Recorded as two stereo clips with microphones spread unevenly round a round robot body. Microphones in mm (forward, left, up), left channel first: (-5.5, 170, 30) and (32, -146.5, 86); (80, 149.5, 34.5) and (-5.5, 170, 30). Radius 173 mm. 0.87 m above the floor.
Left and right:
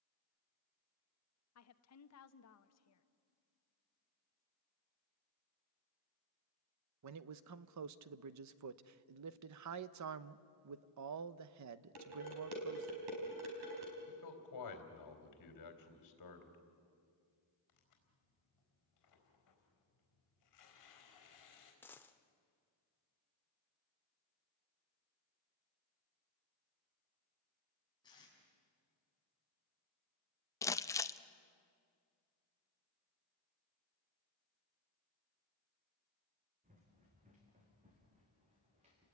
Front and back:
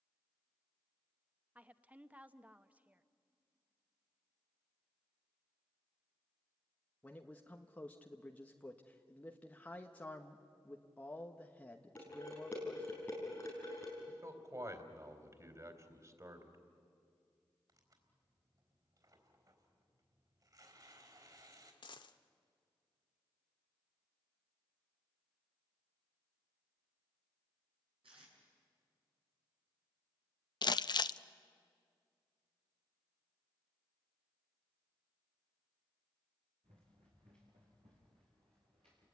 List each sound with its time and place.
1.6 s a woman speaking: 95° left, 1.2 m
7.0 s a man speaking: 90° right, 0.9 m
11.9 s dishes clattering: 100° right, 5 m
14.1 s a man speaking: 115° left, 3.5 m
17.7 s tearing paper: 125° left, 4.5 m
21.8 s a dropped coin: 10° left, 0.9 m
28.0 s tape being pulled: 175° left, 5 m
30.6 s crumpling: 25° left, 0.6 m
36.6 s running footsteps: 150° right, 4 m; by 39.0 s 155° right, 6.5 m